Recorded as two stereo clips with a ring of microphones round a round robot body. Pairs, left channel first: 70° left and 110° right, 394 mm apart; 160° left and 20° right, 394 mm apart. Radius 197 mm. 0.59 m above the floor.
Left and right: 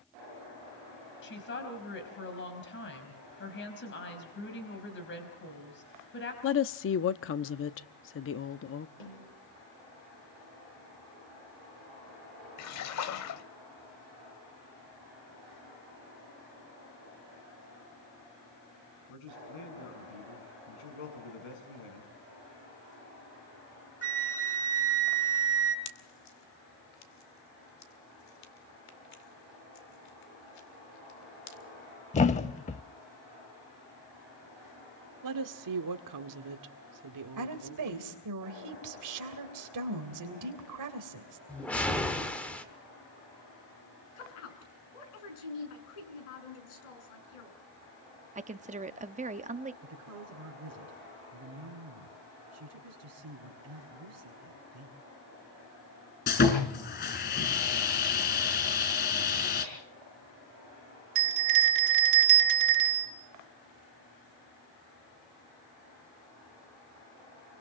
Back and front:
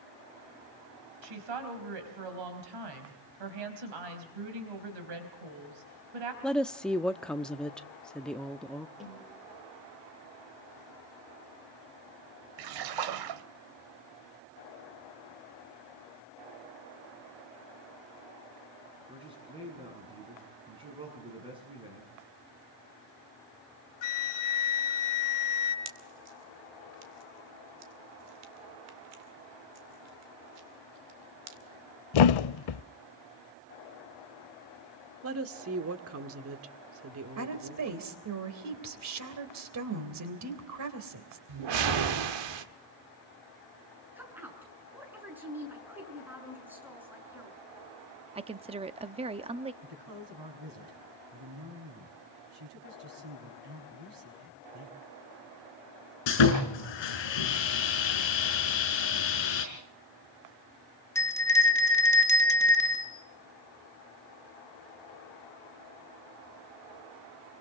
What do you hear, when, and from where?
1.2 s a woman speaking: 5° left, 4 m
6.4 s a woman speaking: 70° left, 0.6 m
9.0 s a snare drum: 65° left, 9.5 m
12.6 s a splash: 15° left, 1.0 m
19.1 s a man speaking: 55° left, 7 m
24.0 s a flute: 160° left, 2.5 m
25.9 s a pop: 25° left, 2.5 m
32.1 s a thud: 140° left, 0.5 m
35.2 s a woman speaking: 75° right, 1.3 m
37.4 s a woman speaking: 70° right, 3 m
41.5 s a whoosh: 20° right, 1.7 m
44.1 s a woman speaking: 65° left, 6 m
48.4 s a woman speaking: 75° right, 0.6 m
49.8 s a woman speaking: 60° right, 5.5 m
56.3 s sawing: 130° left, 5 m
61.1 s a bell: 120° right, 2.5 m